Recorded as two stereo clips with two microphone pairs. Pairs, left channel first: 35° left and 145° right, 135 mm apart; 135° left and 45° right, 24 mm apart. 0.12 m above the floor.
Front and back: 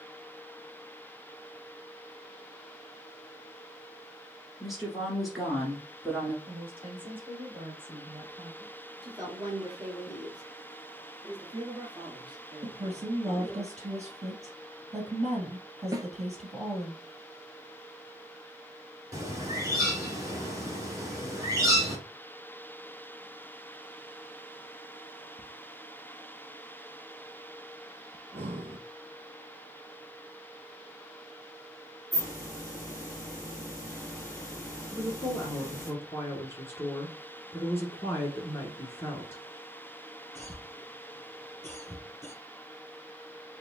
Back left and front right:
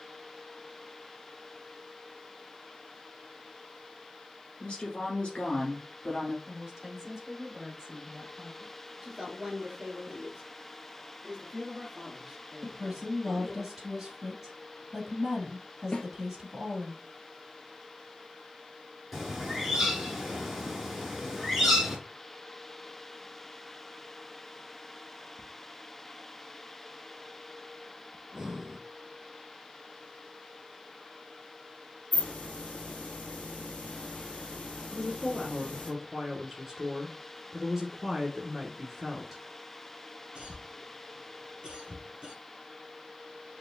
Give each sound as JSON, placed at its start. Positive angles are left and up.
{"t": 4.6, "sound": "a woman speaking", "azimuth_deg": 125, "distance_m": 1.4}
{"t": 6.5, "sound": "a woman speaking", "azimuth_deg": -105, "distance_m": 2.5}
{"t": 9.0, "sound": "a woman speaking", "azimuth_deg": -95, "distance_m": 2.0}
{"t": 11.2, "sound": "a man speaking", "azimuth_deg": -105, "distance_m": 1.5}
{"t": 12.6, "sound": "a woman speaking", "azimuth_deg": -120, "distance_m": 2.5}
{"t": 15.9, "sound": "a snare drum", "azimuth_deg": 155, "distance_m": 0.7}
{"t": 19.1, "sound": "a bird", "azimuth_deg": -135, "distance_m": 1.6}
{"t": 25.4, "sound": "ticking", "azimuth_deg": -110, "distance_m": 1.1}
{"t": 28.1, "sound": "breathing", "azimuth_deg": -120, "distance_m": 0.7}
{"t": 32.1, "sound": "a hiss", "azimuth_deg": 100, "distance_m": 1.7}
{"t": 34.9, "sound": "a woman speaking", "azimuth_deg": 30, "distance_m": 1.0}
{"t": 40.4, "sound": "a cough", "azimuth_deg": -50, "distance_m": 1.5}